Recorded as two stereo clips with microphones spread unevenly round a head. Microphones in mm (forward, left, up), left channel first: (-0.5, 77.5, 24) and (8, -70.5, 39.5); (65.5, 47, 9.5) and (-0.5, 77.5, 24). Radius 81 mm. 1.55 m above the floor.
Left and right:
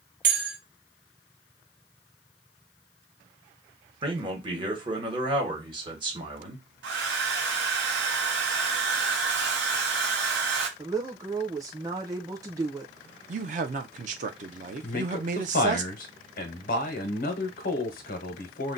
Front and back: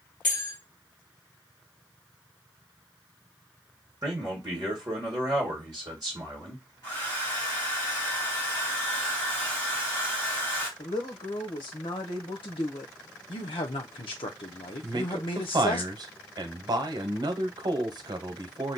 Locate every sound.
0.2 s a bell: 75° right, 1.1 m
4.0 s a man speaking: 145° right, 1.2 m
6.8 s a hair dryer: 85° right, 0.9 m
10.8 s a woman speaking: 20° right, 0.8 m
13.3 s a man speaking: 50° right, 0.6 m
14.8 s a man speaking: 125° left, 0.8 m